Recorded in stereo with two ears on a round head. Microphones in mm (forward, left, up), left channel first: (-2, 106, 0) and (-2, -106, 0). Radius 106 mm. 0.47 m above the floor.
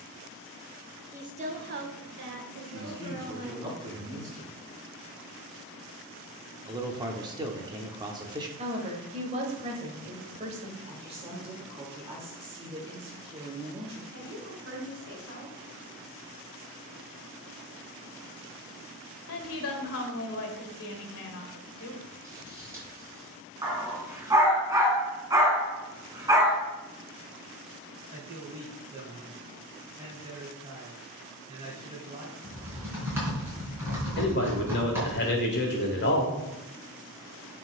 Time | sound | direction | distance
1.1 | a woman speaking | 10° right (ahead or behind) | 1.0 m
2.7 | a man speaking | 15° right (ahead or behind) | 4 m
6.7 | a man speaking | 20° right (ahead or behind) | 0.9 m
8.6 | a woman speaking | 30° right (ahead or behind) | 1.7 m
10.9 | a woman speaking | 25° right (ahead or behind) | 1.6 m
14.1 | a woman speaking | 45° right (ahead or behind) | 4 m
19.3 | a woman speaking | 60° left (ahead or behind) | 1.8 m
22.2 | scissors | 15° right (ahead or behind) | 3 m
23.6 | a dog barking | 15° right (ahead or behind) | 2 m
28.1 | a man speaking | 30° right (ahead or behind) | 1.9 m
32.4 | typing on a keyboard | 10° right (ahead or behind) | 3.5 m
34.2 | a man speaking | 45° left (ahead or behind) | 1.6 m